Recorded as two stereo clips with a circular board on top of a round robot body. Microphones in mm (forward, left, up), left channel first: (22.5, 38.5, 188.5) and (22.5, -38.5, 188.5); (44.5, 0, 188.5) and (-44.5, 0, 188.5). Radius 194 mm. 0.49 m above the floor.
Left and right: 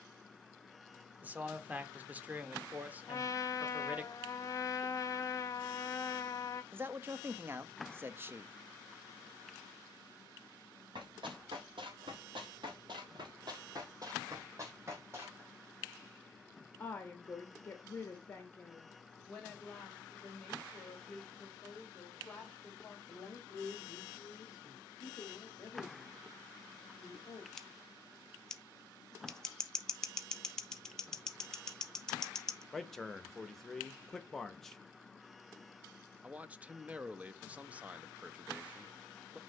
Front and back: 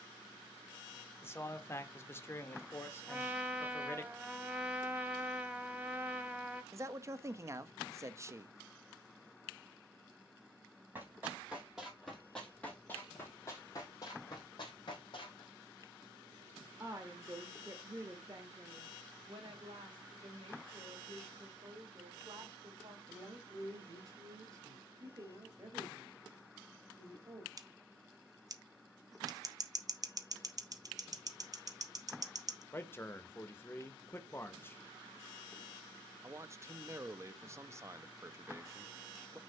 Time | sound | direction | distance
1.2 | a man speaking | 35° right | 1.2 m
3.1 | a trumpet | 115° left | 1.3 m
6.7 | a man speaking | 140° right | 0.8 m
10.9 | running footsteps | 110° right | 1.9 m
16.8 | a woman speaking | 145° left | 1.4 m
19.3 | a woman speaking | 160° left | 3 m
23.1 | a woman speaking | 135° left | 3 m
27.6 | scissors | 170° left | 1.2 m
32.7 | a man speaking | 10° left | 1.0 m
36.2 | a man speaking | 150° right | 0.8 m